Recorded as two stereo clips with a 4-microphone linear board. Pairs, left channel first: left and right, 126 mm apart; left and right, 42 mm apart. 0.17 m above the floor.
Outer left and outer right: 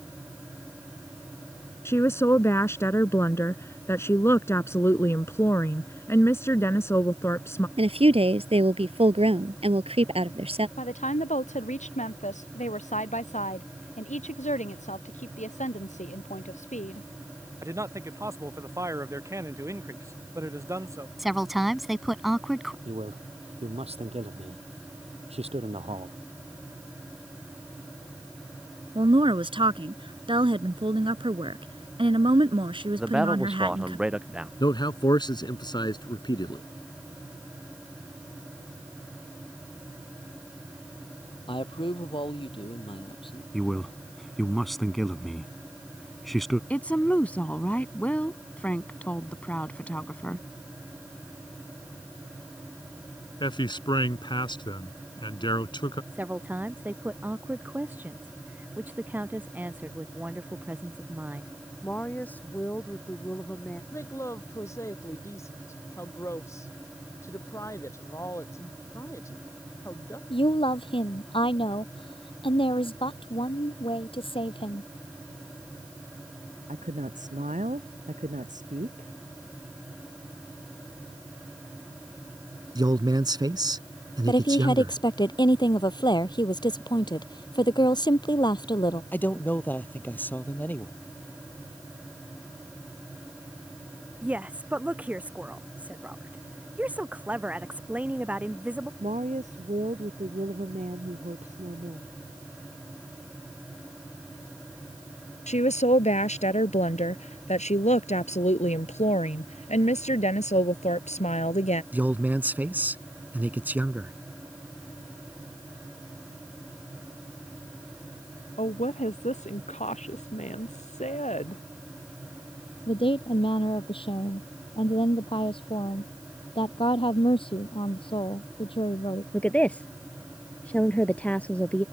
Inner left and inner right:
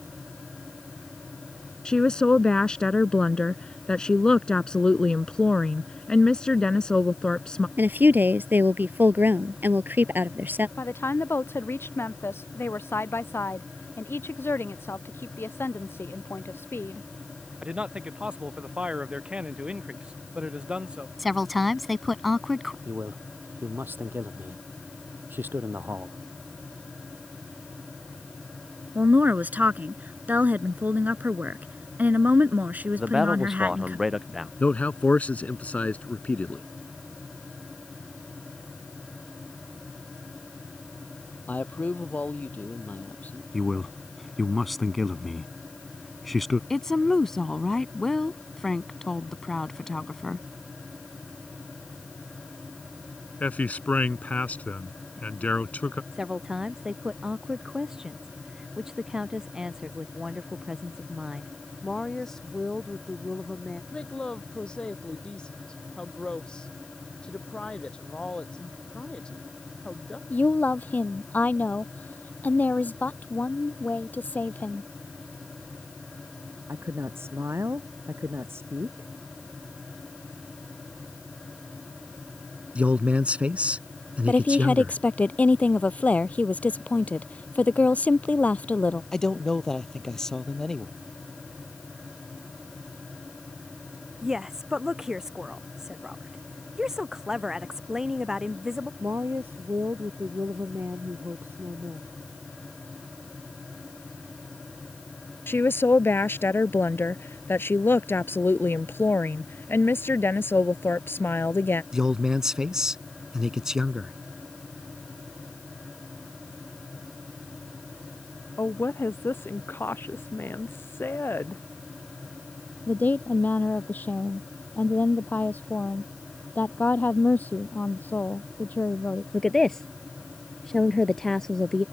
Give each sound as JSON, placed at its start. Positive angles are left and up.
{"t": 1.9, "sound": "a woman speaking", "side_deg": 20}
{"t": 7.8, "sound": "a woman speaking", "side_deg": -50}
{"t": 10.8, "sound": "a woman speaking", "side_deg": 70}
{"t": 17.6, "sound": "a man speaking", "side_deg": -25}
{"t": 21.2, "sound": "a woman speaking", "side_deg": 0}
{"t": 22.9, "sound": "a man speaking", "side_deg": -55}
{"t": 28.9, "sound": "a woman speaking", "side_deg": -45}
{"t": 33.0, "sound": "a man speaking", "side_deg": -10}
{"t": 34.6, "sound": "a man speaking", "side_deg": 35}
{"t": 41.5, "sound": "a man speaking", "side_deg": 45}
{"t": 43.5, "sound": "a man speaking", "side_deg": 0}
{"t": 46.7, "sound": "a woman speaking", "side_deg": 10}
{"t": 53.4, "sound": "a man speaking", "side_deg": 40}
{"t": 56.1, "sound": "a woman speaking", "side_deg": -15}
{"t": 61.8, "sound": "a woman speaking", "side_deg": 15}
{"t": 63.9, "sound": "a woman speaking", "side_deg": 20}
{"t": 70.3, "sound": "a woman speaking", "side_deg": 45}
{"t": 76.7, "sound": "a woman speaking", "side_deg": -85}
{"t": 82.8, "sound": "a man speaking", "side_deg": -35}
{"t": 84.3, "sound": "a woman speaking", "side_deg": 35}
{"t": 89.1, "sound": "a man speaking", "side_deg": 15}
{"t": 94.2, "sound": "a woman speaking", "side_deg": -10}
{"t": 99.0, "sound": "a woman speaking", "side_deg": -70}
{"t": 105.5, "sound": "a woman speaking", "side_deg": 65}
{"t": 111.9, "sound": "a man speaking", "side_deg": -15}
{"t": 118.6, "sound": "a woman speaking", "side_deg": 65}
{"t": 122.9, "sound": "a woman speaking", "side_deg": 45}
{"t": 129.3, "sound": "a woman speaking", "side_deg": 10}